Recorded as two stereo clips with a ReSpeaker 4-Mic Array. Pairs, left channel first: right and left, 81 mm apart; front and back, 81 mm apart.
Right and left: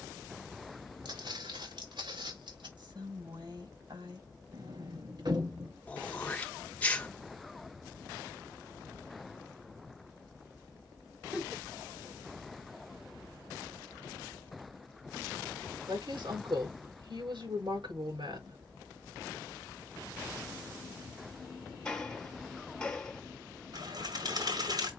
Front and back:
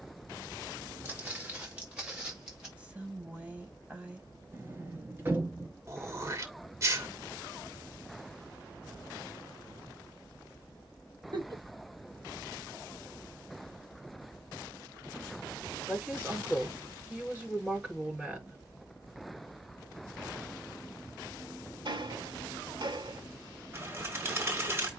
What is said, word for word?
some way I like his uncle. He was a remarkable man.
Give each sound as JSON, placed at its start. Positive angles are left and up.
{"t": 1.1, "sound": "footsteps", "azimuth_deg": 110, "distance_m": 5.0}
{"t": 2.8, "sound": "a woman speaking", "azimuth_deg": 110, "distance_m": 3.5}
{"t": 4.5, "sound": "a sliding door", "azimuth_deg": 120, "distance_m": 2.5}
{"t": 5.9, "sound": "throat clearing", "azimuth_deg": -150, "distance_m": 1.5}
{"t": 11.3, "sound": "a giggle", "azimuth_deg": 160, "distance_m": 1.5}
{"t": 15.9, "sound": "a woman speaking", "azimuth_deg": 105, "distance_m": 8.5}
{"t": 21.9, "sound": "ticking", "azimuth_deg": -170, "distance_m": 1.9}
{"t": 23.7, "sound": "a bird", "azimuth_deg": 120, "distance_m": 5.0}